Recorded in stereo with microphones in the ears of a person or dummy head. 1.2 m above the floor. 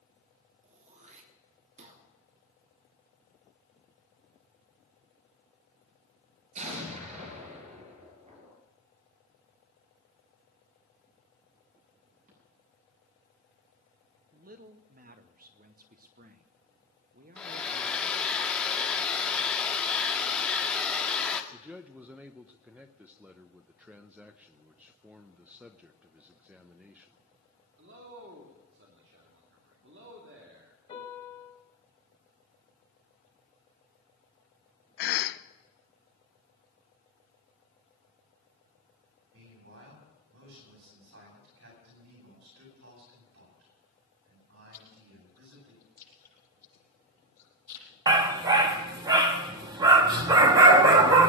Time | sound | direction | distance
0.6 | throat clearing | 40° right (ahead or behind) | 3 m
6.5 | an explosion | 35° right (ahead or behind) | 3.5 m
12.3 | a splash | 45° right (ahead or behind) | 8.5 m
14.3 | a man speaking | 40° right (ahead or behind) | 0.9 m
17.4 | a hair dryer | 10° left (ahead or behind) | 1.7 m
21.5 | a man speaking | 10° right (ahead or behind) | 0.6 m
27.8 | a man speaking | 65° right (ahead or behind) | 2 m
30.9 | a piano | 30° left (ahead or behind) | 8 m
35.0 | a cough | 50° left (ahead or behind) | 1.0 m
39.3 | a man speaking | 80° right | 8.5 m
44.7 | chewing | 25° left (ahead or behind) | 8 m
48.1 | a dog barking | 20° right (ahead or behind) | 0.7 m